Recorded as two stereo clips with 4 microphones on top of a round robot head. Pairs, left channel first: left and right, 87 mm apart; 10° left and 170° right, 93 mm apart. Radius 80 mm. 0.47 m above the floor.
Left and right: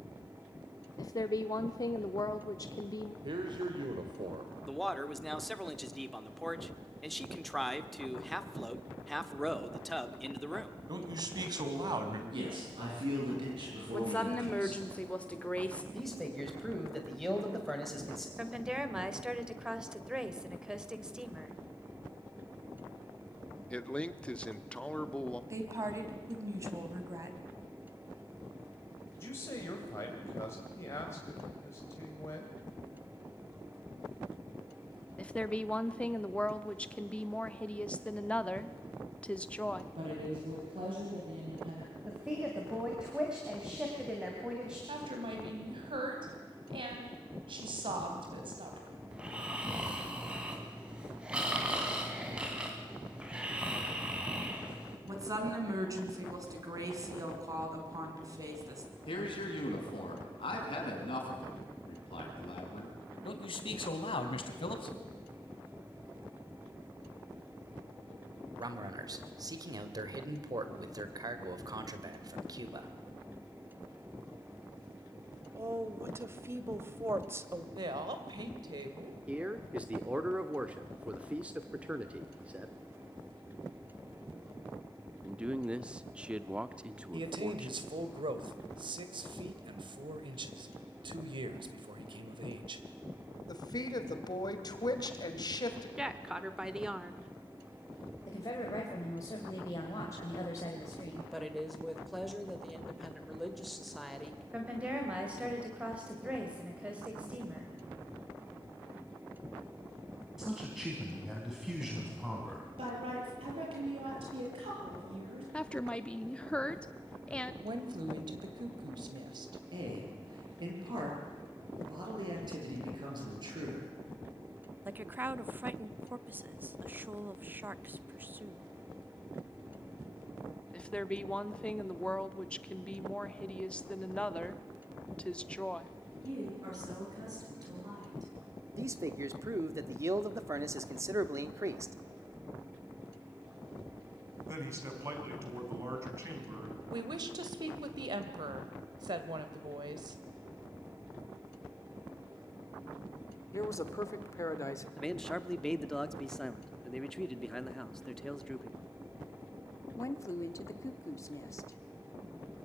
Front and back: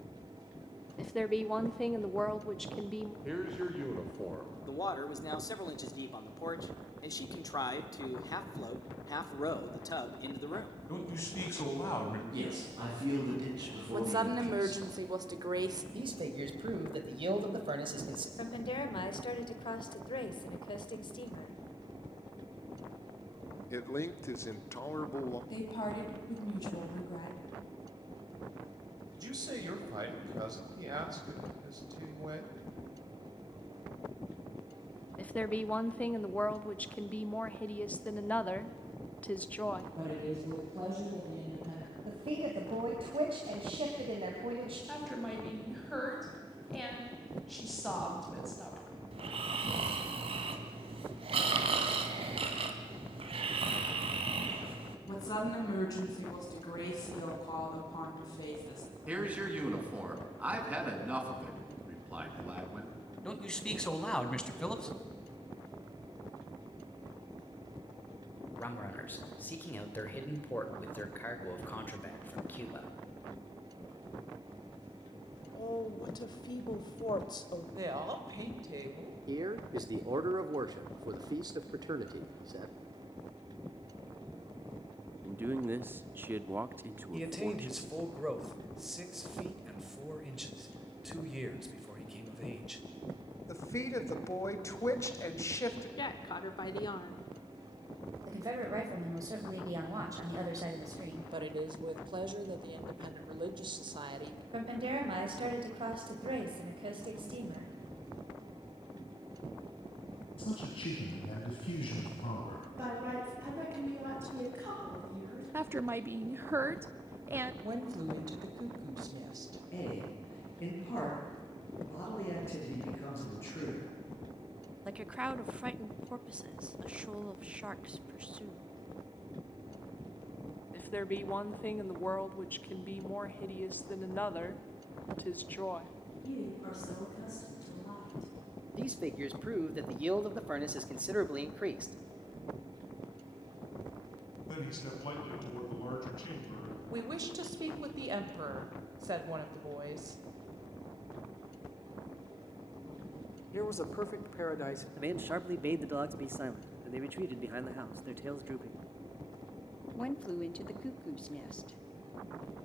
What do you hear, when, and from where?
1.0 s a woman speaking: 95° left, 1.0 m
3.2 s a man speaking: 90° right, 2 m
4.7 s a man speaking: 5° left, 1.8 m
10.9 s a man speaking: 55° right, 4 m
12.3 s a man speaking: 125° right, 9 m
13.9 s a woman speaking: 165° left, 2 m
15.9 s a man speaking: straight behind, 3.5 m
18.4 s a woman speaking: 10° right, 2 m
23.7 s a man speaking: 25° left, 1.3 m
25.5 s a woman speaking: 35° right, 4 m
29.1 s a man speaking: 150° left, 3.5 m
35.2 s a woman speaking: 45° left, 1.0 m
40.0 s a woman speaking: 110° right, 4 m
42.0 s a woman speaking: 170° right, 3 m
44.9 s a woman speaking: 80° right, 4 m
49.1 s snoring: 170° right, 2.5 m
55.1 s a woman speaking: 45° right, 5.5 m
59.1 s a man speaking: 115° left, 6.5 m
63.2 s a man speaking: 90° left, 3.5 m
68.6 s a man speaking: 60° right, 2.5 m
75.6 s a woman speaking: 30° right, 2.0 m
77.8 s a woman speaking: 125° right, 2.5 m
79.3 s a man speaking: 160° right, 1.2 m
85.2 s a man speaking: 150° right, 0.7 m
87.1 s a man speaking: 85° right, 2.5 m
93.5 s a woman speaking: 60° left, 3 m
96.0 s a woman speaking: 10° right, 1.3 m
98.3 s a woman speaking: 145° left, 3 m
101.3 s a woman speaking: straight behind, 2.5 m
104.5 s a woman speaking: 165° right, 3 m
110.4 s a man speaking: 5° right, 4.5 m
112.8 s a woman speaking: 105° right, 10 m
115.5 s a woman speaking: 155° left, 0.7 m
117.6 s a woman speaking: 125° right, 2.5 m
119.7 s a man speaking: 60° right, 9 m
124.8 s a woman speaking: 110° right, 0.7 m
130.7 s a woman speaking: 35° left, 1.2 m
136.2 s a woman speaking: 50° right, 9 m
138.8 s a man speaking: 105° right, 1.3 m
144.5 s a man speaking: 35° right, 5 m
146.9 s a woman speaking: 125° right, 2 m
153.5 s a man speaking: 55° left, 1.9 m
155.0 s a man speaking: 165° left, 0.9 m
160.0 s a woman speaking: 75° left, 1.1 m